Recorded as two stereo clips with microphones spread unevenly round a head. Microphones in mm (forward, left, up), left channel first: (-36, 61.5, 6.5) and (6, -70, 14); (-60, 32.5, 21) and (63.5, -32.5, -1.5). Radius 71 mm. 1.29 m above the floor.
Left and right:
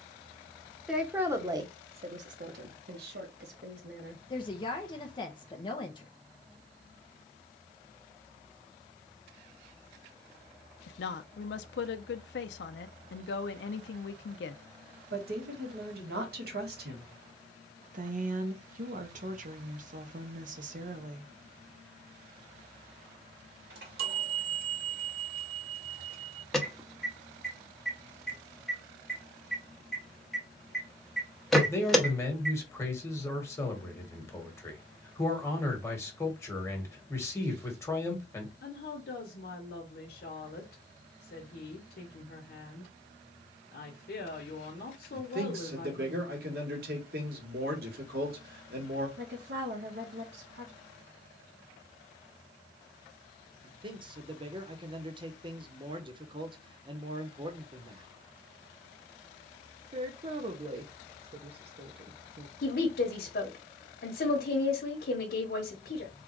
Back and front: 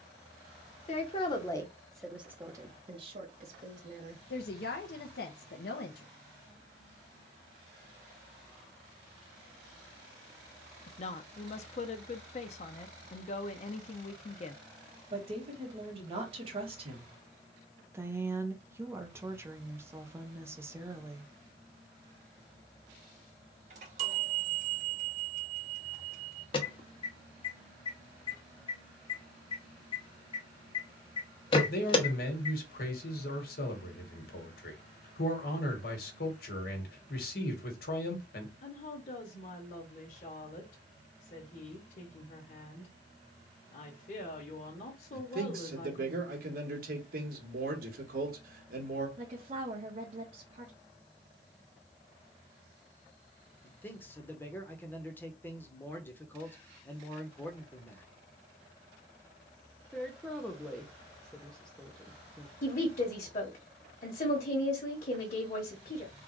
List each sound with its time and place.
0.9 s a woman speaking: 160° right, 1.1 m; by 4.2 s 55° right, 1.7 m
4.3 s a woman speaking: 160° left, 0.8 m
10.9 s a woman speaking: 110° left, 0.5 m
15.1 s a woman speaking: 75° right, 1.9 m
17.9 s a woman speaking: 95° right, 0.9 m
23.7 s a chime: 70° right, 1.7 m
26.5 s an alarm: 165° right, 0.9 m
31.7 s a man speaking: straight behind, 1.6 m
38.6 s a woman speaking: 110° left, 1.2 m
45.1 s a man speaking: 45° right, 1.8 m
49.2 s a woman speaking: 75° right, 1.2 m
53.6 s a man speaking: 130° right, 1.0 m
59.9 s a woman speaking: 120° right, 0.7 m
62.6 s a woman speaking: 105° left, 1.2 m